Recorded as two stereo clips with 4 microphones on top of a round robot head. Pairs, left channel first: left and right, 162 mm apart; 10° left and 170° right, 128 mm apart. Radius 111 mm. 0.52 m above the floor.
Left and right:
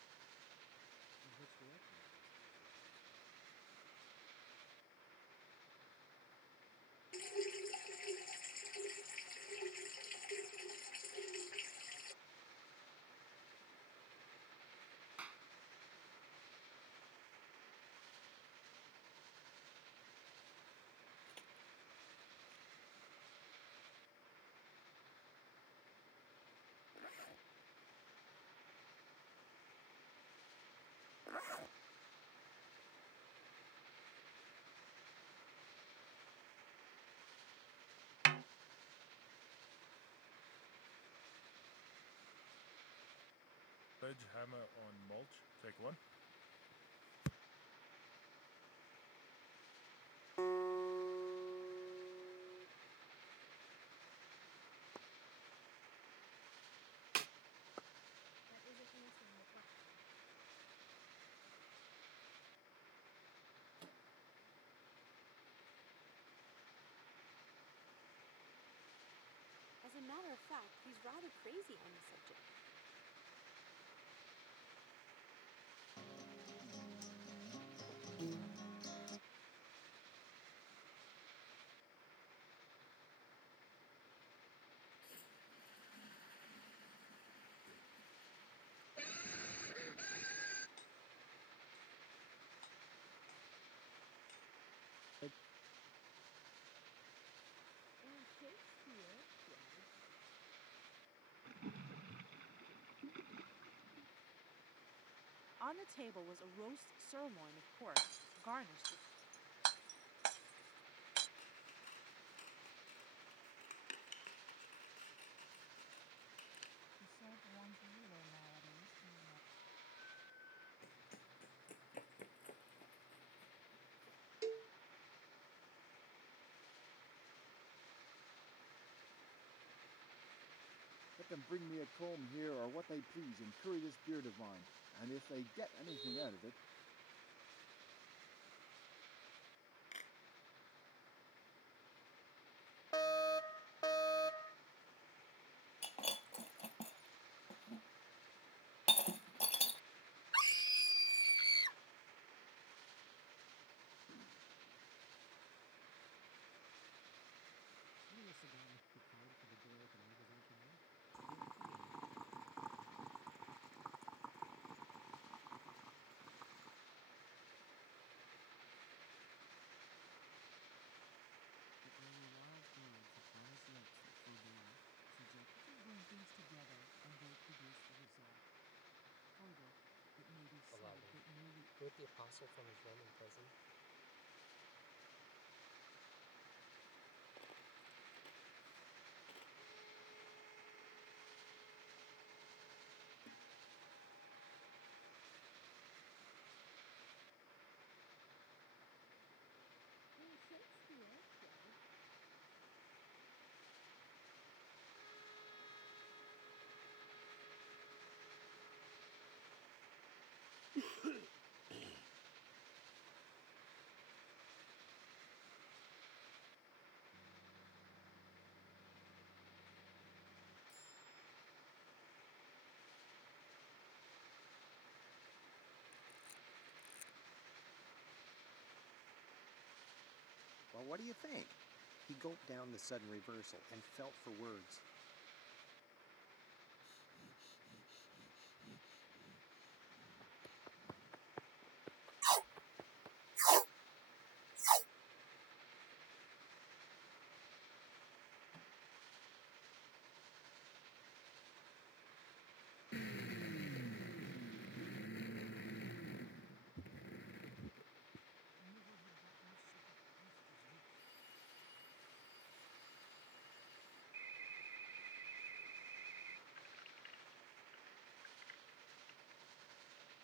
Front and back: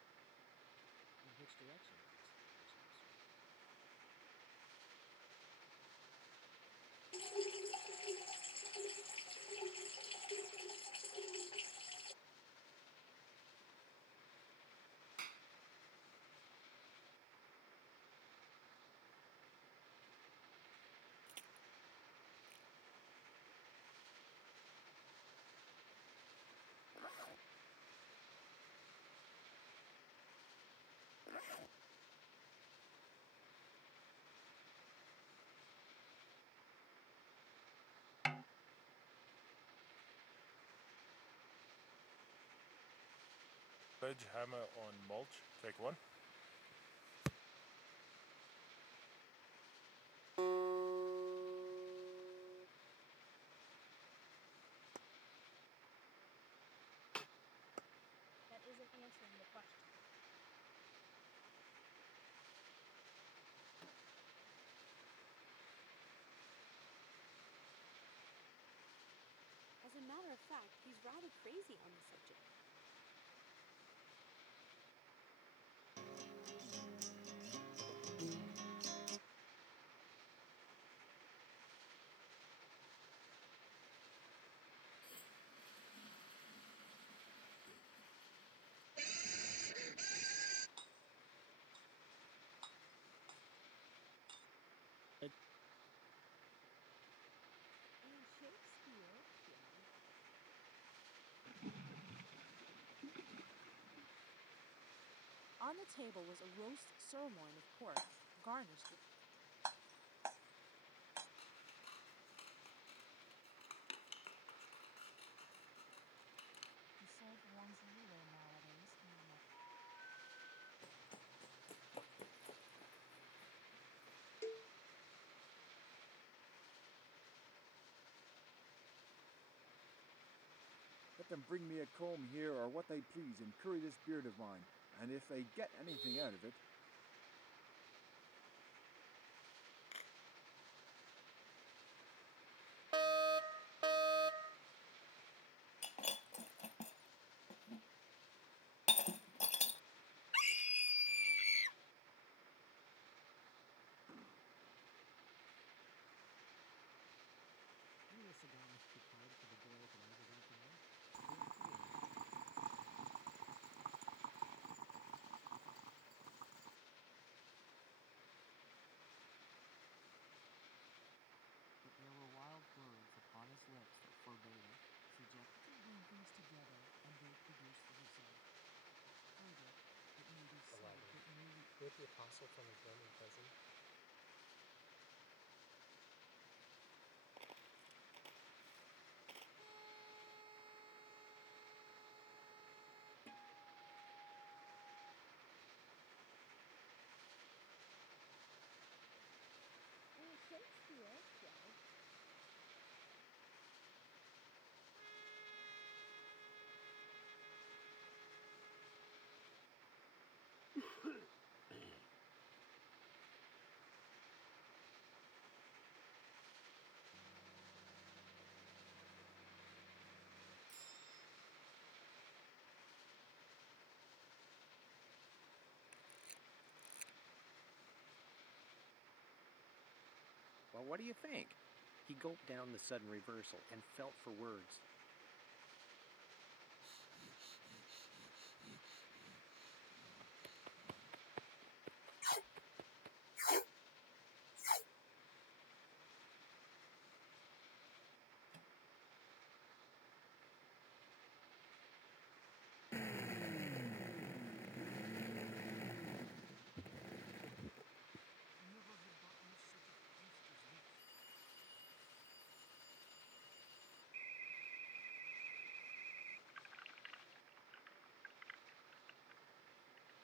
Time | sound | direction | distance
1.2 | a man speaking | 145° left | ?
7.1 | dripping | 55° left | ?
15.2 | a clap | 175° right | ?
21.3 | crushing | 175° left | ?
26.9 | a zipper | 65° left | ?
31.3 | a zipper | 15° left | ?
38.2 | a snare drum | 80° right | ?
44.0 | hammering | 105° left | ?
50.4 | a guitar | 160° left | ?
55.0 | chopping | 175° left | ?
57.1 | a snare drum | 70° right | ?
58.5 | a woman speaking | 110° left | ?
63.8 | a microwave | 65° right | ?
69.8 | a woman speaking | 140° right | ?
76.0 | a guitar | 160° left | ?
78.2 | a piano | 35° left | ?
85.0 | a toilet flushing | 60° left | ?
89.0 | a scream | 175° left | ?
90.8 | hammering | 140° left | ?
95.2 | hammering | 160° left | ?
98.0 | a woman speaking | 170° right | ?
101.5 | a splash | 130° right | ?
105.6 | a woman speaking | 170° right | ?
108.0 | hammering | 95° right | ?
111.4 | scissors | 50° left | ?
117.0 | a woman speaking | 160° left | ?
119.5 | a flute | 75° left | ?
120.8 | running footsteps | 65° left | ?
124.4 | a cowbell | 40° right | ?
131.2 | a man speaking | 135° left | ?
135.9 | a car horn | 175° right | ?
139.9 | a clap | 45° left | ?
142.9 | a fire alarm | 150° left | ?
145.8 | breaking glass | 40° left | ?
150.3 | a scream | 30° left | ?
154.1 | an explosion | 120° left | ?
158.1 | a man speaking | 50° left | ?
161.1 | boiling | straight behind | ?
171.8 | a man speaking | 90° left | ?
175.6 | a woman speaking | 165° right | ?
180.7 | a man speaking | 40° left | ?
187.4 | a dropped coin | 155° left | ?
189.6 | a violin | 140° left | ?
193.3 | a guitar | 85° left | ?
200.2 | a woman speaking | 75° left | ?
204.9 | a trumpet | 160° left | ?
210.8 | a cough | 65° right | ?
217.1 | a microwave | 90° left | ?
220.7 | a bell | 170° left | ?
225.9 | a camera shutter | 110° left | ?
230.7 | a man speaking | 130° left | ?
236.8 | breathing | 150° left | ?
240.2 | footsteps | 160° left | ?
242.2 | tape being pulled | 25° right | ?
248.5 | a microwave | 175° left | ?
252.9 | a drill | 80° left | ?
258.6 | a man speaking | 100° left | ?
261.0 | a phone ringing | 80° left | ?
264.1 | an alarm | 160° right | ?
266.5 | keys jangling | 105° left | ?